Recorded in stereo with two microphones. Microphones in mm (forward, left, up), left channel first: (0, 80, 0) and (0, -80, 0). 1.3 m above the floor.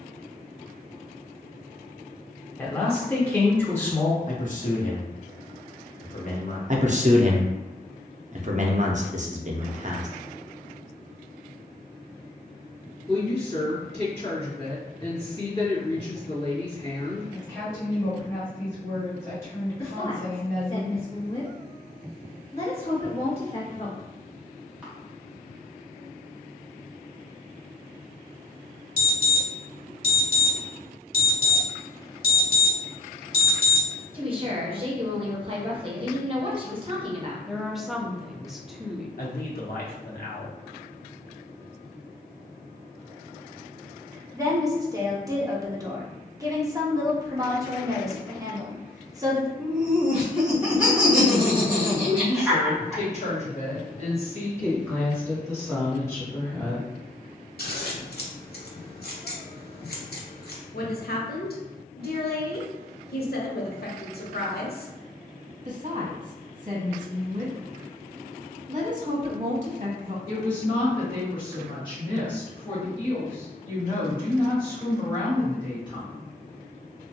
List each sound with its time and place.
2.6 s a man speaking: 15° left (ahead or behind), 0.5 m
4.3 s a man speaking: 55° left (ahead or behind), 0.9 m
6.7 s a man speaking: 50° right (ahead or behind), 0.5 m
13.1 s a woman speaking: 35° left (ahead or behind), 1.9 m
17.3 s a woman speaking: 20° left (ahead or behind), 2.0 m
19.8 s a woman speaking: 40° left (ahead or behind), 1.8 m
24.8 s a camera shutter: 10° right (ahead or behind), 1.1 m
29.0 s an alarm: 65° left (ahead or behind), 1.1 m
34.1 s a woman speaking: 35° right (ahead or behind), 0.9 m
37.5 s a woman speaking: centre (ahead or behind), 0.6 m
39.2 s a man speaking: 70° left (ahead or behind), 0.9 m
44.3 s a woman speaking: 20° right (ahead or behind), 0.8 m
49.6 s laughter: 10° right (ahead or behind), 1.7 m
52.0 s a woman speaking: 45° left (ahead or behind), 1.2 m
54.6 s a woman speaking: 15° left (ahead or behind), 1.5 m
57.6 s scissors: 80° left, 0.7 m
60.7 s a woman speaking: 75° left (ahead or behind), 0.8 m
65.7 s a woman speaking: 50° right (ahead or behind), 0.8 m
70.3 s a woman speaking: 30° left (ahead or behind), 1.4 m